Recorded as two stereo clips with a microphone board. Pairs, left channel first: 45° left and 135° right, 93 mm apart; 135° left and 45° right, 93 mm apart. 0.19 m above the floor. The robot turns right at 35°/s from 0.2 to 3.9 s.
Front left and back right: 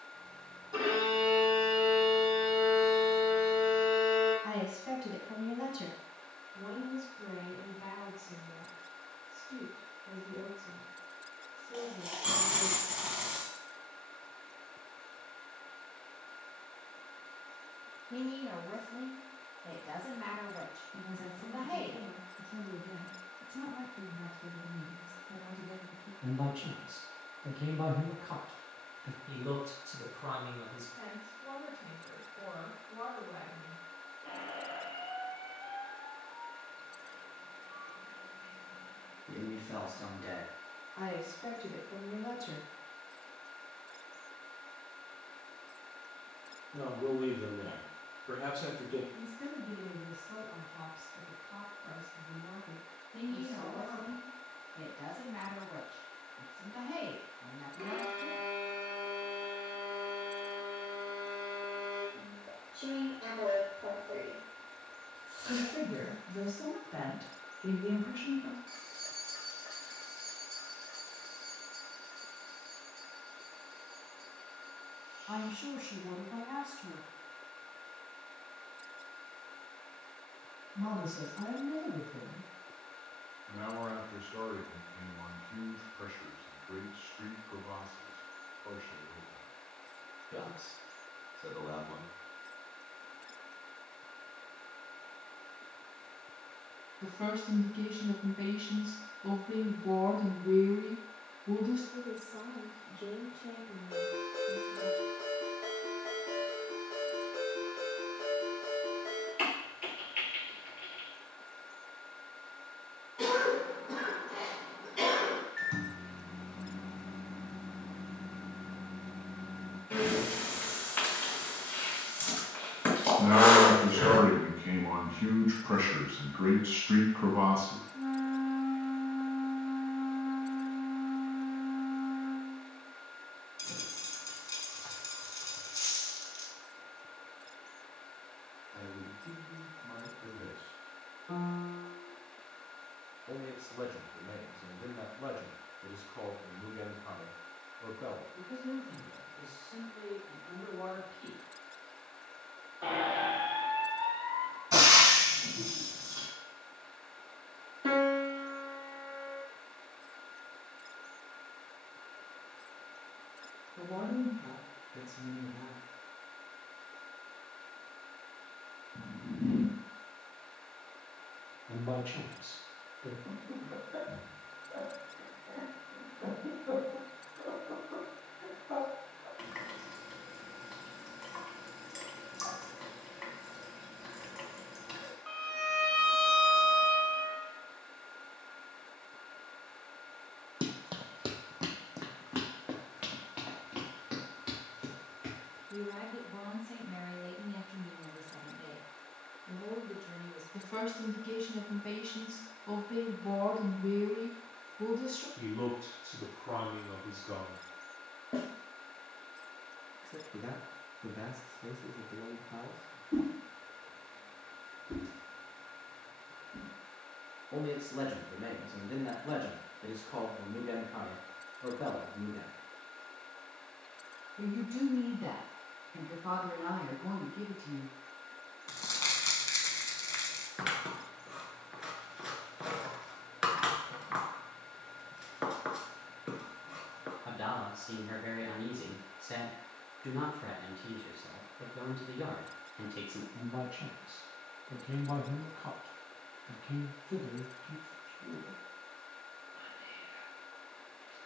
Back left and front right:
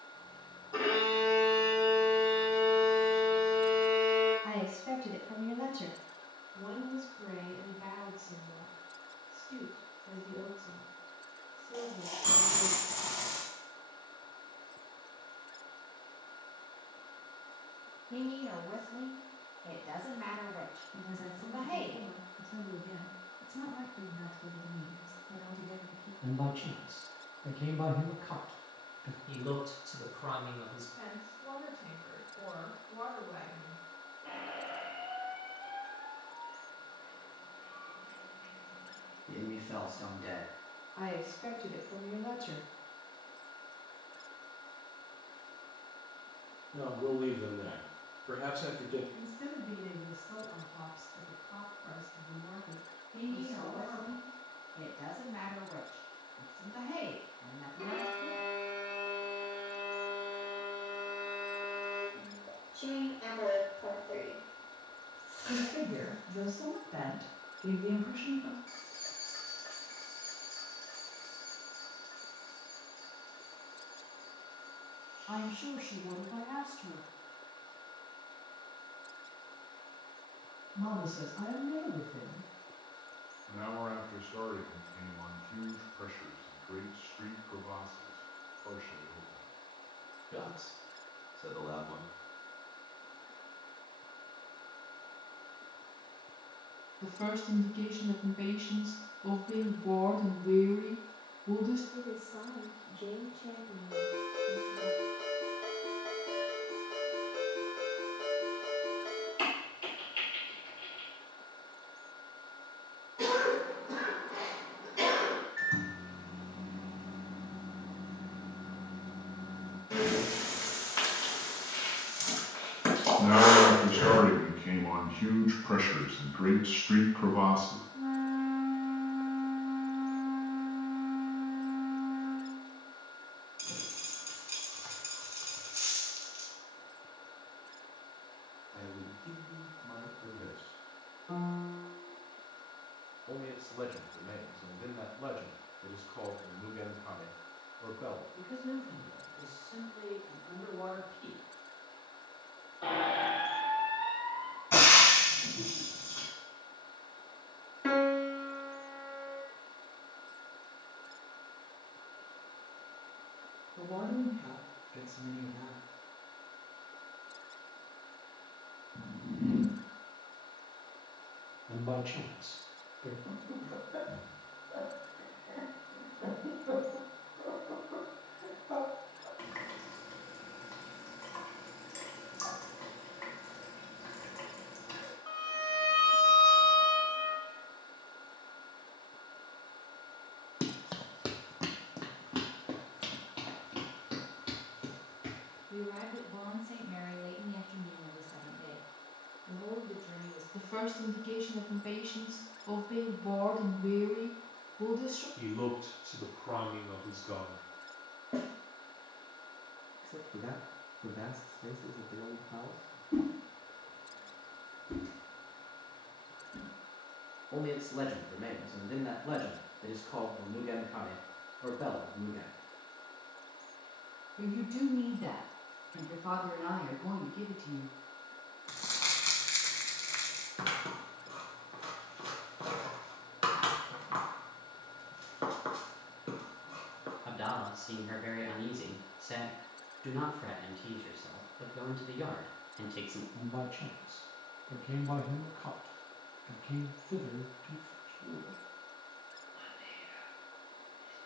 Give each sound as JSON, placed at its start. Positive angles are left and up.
{"t": 0.7, "sound": "a violin", "azimuth_deg": -160, "distance_m": 2.0}
{"t": 4.4, "sound": "a woman speaking", "azimuth_deg": -60, "distance_m": 1.2}
{"t": 6.5, "sound": "a woman speaking", "azimuth_deg": 30, "distance_m": 1.8}
{"t": 11.7, "sound": "a dropped coin", "azimuth_deg": 155, "distance_m": 0.6}
{"t": 18.1, "sound": "a woman speaking", "azimuth_deg": -40, "distance_m": 1.4}
{"t": 20.9, "sound": "a woman speaking", "azimuth_deg": 160, "distance_m": 1.4}
{"t": 26.2, "sound": "a man speaking", "azimuth_deg": 165, "distance_m": 1.5}
{"t": 29.3, "sound": "a man speaking", "azimuth_deg": -80, "distance_m": 1.7}
{"t": 31.0, "sound": "a woman speaking", "azimuth_deg": 90, "distance_m": 1.4}
{"t": 34.2, "sound": "a squeak", "azimuth_deg": 5, "distance_m": 1.8}
{"t": 39.3, "sound": "a man speaking", "azimuth_deg": 85, "distance_m": 1.3}
{"t": 41.0, "sound": "a woman speaking", "azimuth_deg": 65, "distance_m": 1.2}
{"t": 46.7, "sound": "a man speaking", "azimuth_deg": -20, "distance_m": 1.9}
{"t": 49.1, "sound": "a woman speaking", "azimuth_deg": 170, "distance_m": 1.5}
{"t": 53.1, "sound": "a woman speaking", "azimuth_deg": 145, "distance_m": 1.4}
{"t": 57.8, "sound": "a violin", "azimuth_deg": -55, "distance_m": 1.7}
{"t": 62.1, "sound": "chewing", "azimuth_deg": -165, "distance_m": 1.2}
{"t": 65.5, "sound": "a woman speaking", "azimuth_deg": -20, "distance_m": 2.0}
{"t": 68.7, "sound": "keys jangling", "azimuth_deg": -170, "distance_m": 1.6}
{"t": 75.3, "sound": "a woman speaking", "azimuth_deg": -75, "distance_m": 1.1}
{"t": 80.8, "sound": "a woman speaking", "azimuth_deg": 175, "distance_m": 1.2}
{"t": 83.5, "sound": "a man speaking", "azimuth_deg": -90, "distance_m": 1.6}
{"t": 90.3, "sound": "a man speaking", "azimuth_deg": 70, "distance_m": 1.0}
{"t": 97.0, "sound": "a woman speaking", "azimuth_deg": 165, "distance_m": 1.1}
{"t": 101.9, "sound": "a woman speaking", "azimuth_deg": -125, "distance_m": 1.4}
{"t": 103.9, "sound": "a ringtone", "azimuth_deg": -75, "distance_m": 1.9}
{"t": 109.4, "sound": "a crack", "azimuth_deg": -60, "distance_m": 1.8}
{"t": 113.2, "sound": "a cough", "azimuth_deg": -35, "distance_m": 1.4}
{"t": 115.6, "sound": "a microwave", "azimuth_deg": -25, "distance_m": 0.9}
{"t": 119.9, "sound": "breathing", "azimuth_deg": 105, "distance_m": 1.9}
{"t": 123.2, "sound": "a man speaking", "azimuth_deg": -165, "distance_m": 1.1}
{"t": 127.9, "sound": "a flute", "azimuth_deg": -70, "distance_m": 1.1}
{"t": 133.6, "sound": "a dropped coin", "azimuth_deg": 10, "distance_m": 0.6}
{"t": 138.7, "sound": "a man speaking", "azimuth_deg": 70, "distance_m": 1.6}
{"t": 141.3, "sound": "a piano", "azimuth_deg": -100, "distance_m": 1.3}
{"t": 143.3, "sound": "a man speaking", "azimuth_deg": 20, "distance_m": 1.1}
{"t": 148.3, "sound": "a man speaking", "azimuth_deg": 110, "distance_m": 1.9}
{"t": 152.8, "sound": "a squeak", "azimuth_deg": 160, "distance_m": 1.2}
{"t": 154.7, "sound": "frying", "azimuth_deg": -170, "distance_m": 0.6}
{"t": 157.8, "sound": "a piano", "azimuth_deg": -145, "distance_m": 1.0}
{"t": 163.8, "sound": "a woman speaking", "azimuth_deg": -5, "distance_m": 2.0}
{"t": 168.9, "sound": "a whoosh", "azimuth_deg": 75, "distance_m": 0.5}
{"t": 171.7, "sound": "a man speaking", "azimuth_deg": 10, "distance_m": 1.7}
{"t": 173.2, "sound": "laughter", "azimuth_deg": -75, "distance_m": 2.0}
{"t": 179.4, "sound": "a running tap", "azimuth_deg": 145, "distance_m": 0.8}
{"t": 185.3, "sound": "a violin", "azimuth_deg": 135, "distance_m": 0.6}
{"t": 190.6, "sound": "running footsteps", "azimuth_deg": -160, "distance_m": 0.6}
{"t": 195.7, "sound": "a woman speaking", "azimuth_deg": -35, "distance_m": 1.5}
{"t": 200.5, "sound": "a woman speaking", "azimuth_deg": 95, "distance_m": 1.0}
{"t": 205.4, "sound": "a man speaking", "azimuth_deg": -95, "distance_m": 1.4}
{"t": 208.3, "sound": "a snare drum", "azimuth_deg": 5, "distance_m": 1.2}
{"t": 210.0, "sound": "a man speaking", "azimuth_deg": -40, "distance_m": 1.1}
{"t": 213.1, "sound": "a whoosh", "azimuth_deg": -170, "distance_m": 1.6}
{"t": 217.5, "sound": "a man speaking", "azimuth_deg": 85, "distance_m": 1.3}
{"t": 224.4, "sound": "a woman speaking", "azimuth_deg": -90, "distance_m": 2.0}
{"t": 228.7, "sound": "crumpling", "azimuth_deg": 90, "distance_m": 0.5}
{"t": 230.6, "sound": "scissors", "azimuth_deg": -55, "distance_m": 0.6}
{"t": 237.2, "sound": "a man speaking", "azimuth_deg": 20, "distance_m": 1.0}
{"t": 243.3, "sound": "a man speaking", "azimuth_deg": 170, "distance_m": 1.1}
{"t": 249.5, "sound": "whispering", "azimuth_deg": -125, "distance_m": 1.5}